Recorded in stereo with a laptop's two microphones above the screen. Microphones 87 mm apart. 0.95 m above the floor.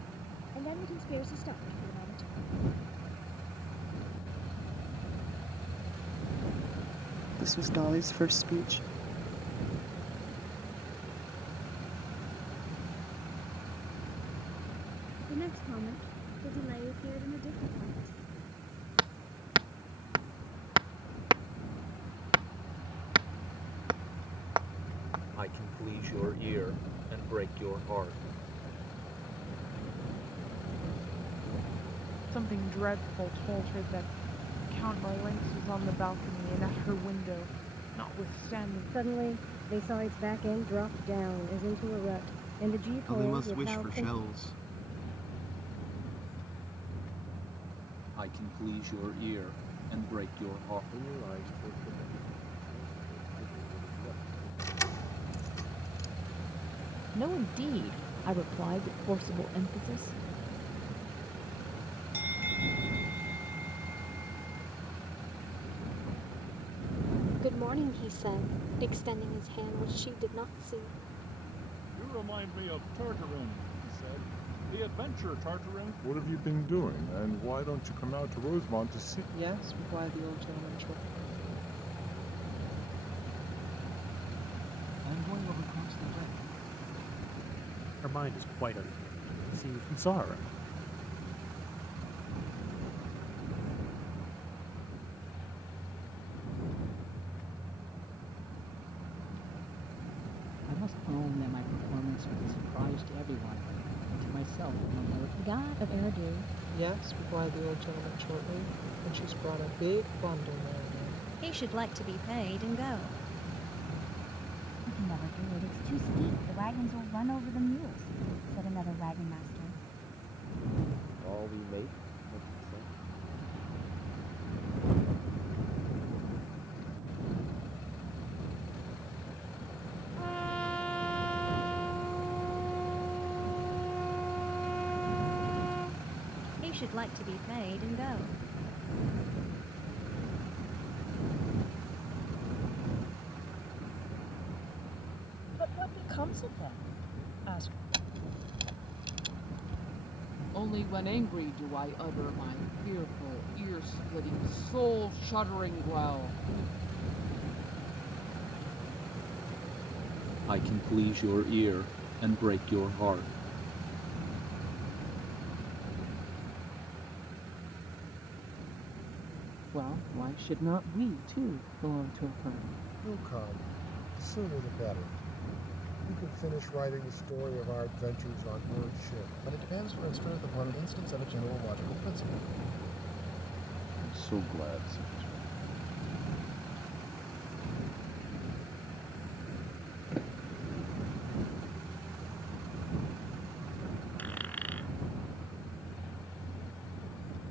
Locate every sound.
0.6 s a woman speaking: 85° left
7.4 s a woman speaking: 35° right (ahead or behind)
15.2 s a woman speaking: 25° right (ahead or behind)
19.0 s hammering: 65° right (ahead or behind)
25.4 s a man speaking: 30° right (ahead or behind)
32.3 s a woman speaking: 15° left (ahead or behind)
38.9 s a woman speaking: 25° right (ahead or behind)
43.1 s a man speaking: 10° left (ahead or behind)
48.2 s a man speaking: 50° right (ahead or behind)
50.9 s a man speaking: 10° left (ahead or behind)
54.6 s keys jangling: 40° left (ahead or behind)
57.1 s a woman speaking: 15° right (ahead or behind)
62.1 s a bell: 25° right (ahead or behind)
67.4 s a woman speaking: 75° right (ahead or behind)
72.0 s a man speaking: 45° right (ahead or behind)
76.0 s a man speaking: 35° left (ahead or behind)
79.3 s a woman speaking: 70° right (ahead or behind)
85.0 s a man speaking: 80° right
88.0 s a man speaking: 25° left (ahead or behind)
100.7 s a man speaking: 60° right (ahead or behind)
105.4 s a woman speaking: 60° right (ahead or behind)
106.7 s a woman speaking: 85° right
111.4 s a woman speaking: 5° right (ahead or behind)
114.9 s a woman speaking: 15° left (ahead or behind)
121.2 s a man speaking: 35° right (ahead or behind)
130.2 s a trumpet: 15° left (ahead or behind)
136.6 s a woman speaking: 15° right (ahead or behind)
145.6 s a woman speaking: 70° left (ahead or behind)
147.9 s a camera shutter: 75° right (ahead or behind)
150.5 s a woman speaking: 75° left (ahead or behind)
160.5 s a man speaking: 80° right
169.7 s a woman speaking: 70° right (ahead or behind)
173.0 s a man speaking: 40° left (ahead or behind)
179.4 s a man speaking: 70° left (ahead or behind)
184.0 s a man speaking: 10° right (ahead or behind)
190.1 s a sliding door: 5° right (ahead or behind)
194.2 s a dropped coin: 20° left (ahead or behind)